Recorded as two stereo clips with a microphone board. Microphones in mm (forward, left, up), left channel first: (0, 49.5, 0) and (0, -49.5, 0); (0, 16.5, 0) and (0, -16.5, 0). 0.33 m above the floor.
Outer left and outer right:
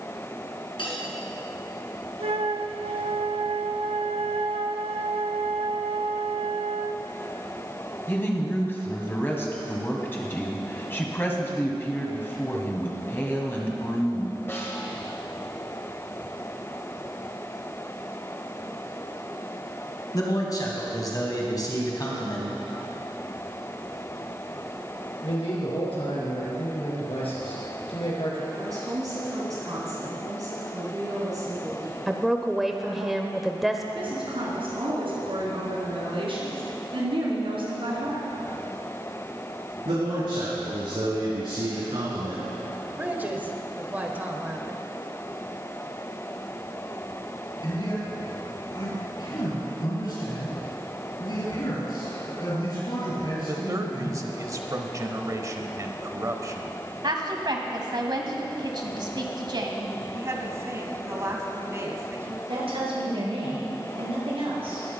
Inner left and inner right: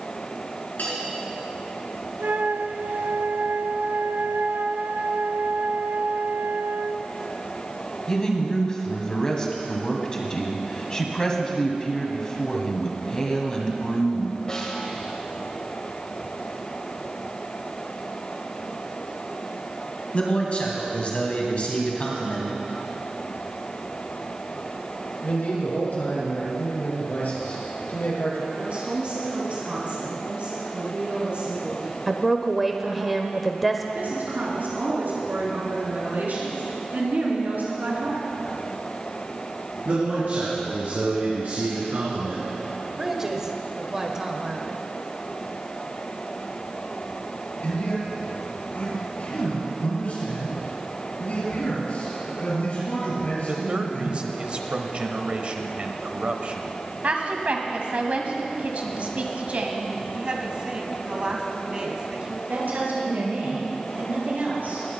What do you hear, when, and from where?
0.8 s a bell: 65° left (ahead or behind), 3.5 m
2.2 s a flute: 75° right (ahead or behind), 0.5 m
8.1 s a woman speaking: 25° left (ahead or behind), 1.8 m
14.5 s a snare drum: 25° left (ahead or behind), 1.9 m
20.1 s a man speaking: 40° left (ahead or behind), 3 m
25.2 s a man speaking: 75° left (ahead or behind), 4.5 m
28.6 s a woman speaking: 40° right (ahead or behind), 3 m
32.1 s a woman speaking: centre (ahead or behind), 0.9 m
34.0 s a woman speaking: 70° right (ahead or behind), 4.5 m
39.9 s a man speaking: 65° right (ahead or behind), 3.5 m
43.0 s a man speaking: 20° right (ahead or behind), 1.2 m
47.6 s a man speaking: 50° left (ahead or behind), 5.5 m
53.5 s a man speaking: 35° right (ahead or behind), 1.1 m
57.0 s a woman speaking: 50° right (ahead or behind), 1.7 m
60.1 s a woman speaking: 30° right (ahead or behind), 1.8 m
62.5 s a woman speaking: 75° right (ahead or behind), 5 m